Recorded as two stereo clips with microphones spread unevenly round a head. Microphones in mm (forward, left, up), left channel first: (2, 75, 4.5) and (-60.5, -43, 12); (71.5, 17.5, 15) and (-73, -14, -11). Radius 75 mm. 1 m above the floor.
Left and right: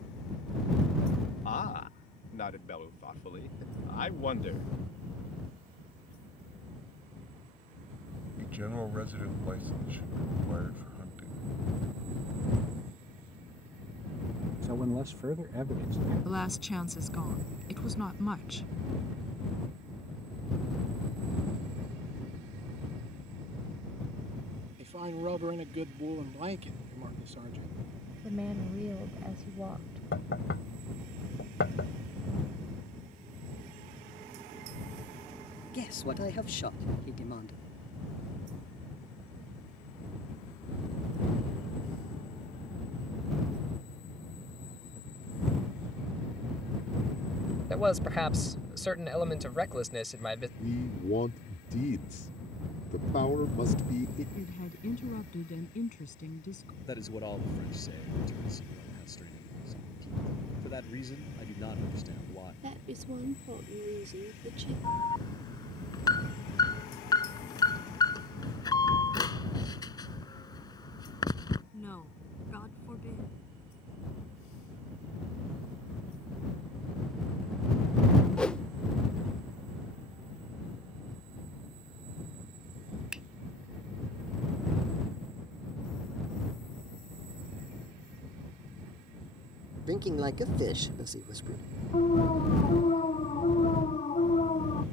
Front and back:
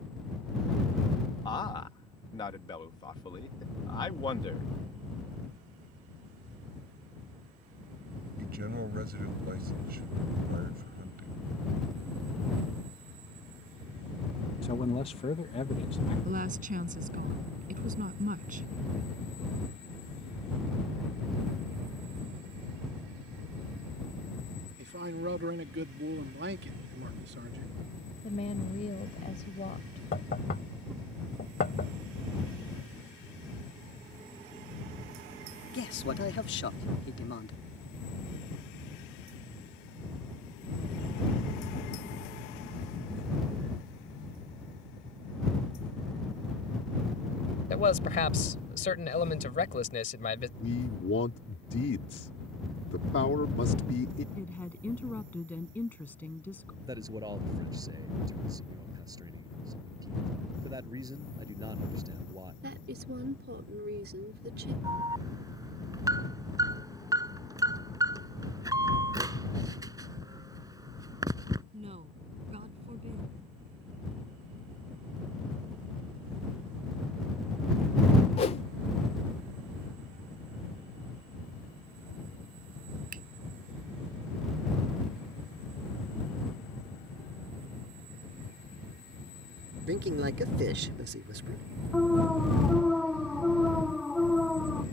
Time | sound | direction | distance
1.4 | a man speaking | 80° left | ?
8.4 | a man speaking | 165° left | ?
14.6 | a man speaking | 45° right | ?
16.2 | a woman speaking | 155° left | ?
24.8 | a man speaking | 160° right | ?
28.2 | a woman speaking | 35° right | ?
30.1 | knocking | 50° left | ?
35.7 | a man speaking | 25° left | ?
47.7 | a man speaking | 30° right | ?
50.6 | a man speaking | 25° left | ?
54.3 | a woman speaking | 90° left | ?
56.9 | a man speaking | 125° left | ?
62.6 | a woman speaking | 155° right | ?
64.8 | an alarm | 125° left | ?
71.7 | a woman speaking | 140° left | ?
78.4 | a whoosh | 10° right | ?
83.1 | a finger snap | 160° left | ?
89.9 | a man speaking | 175° right | ?
91.9 | an alarm | 105° left | ?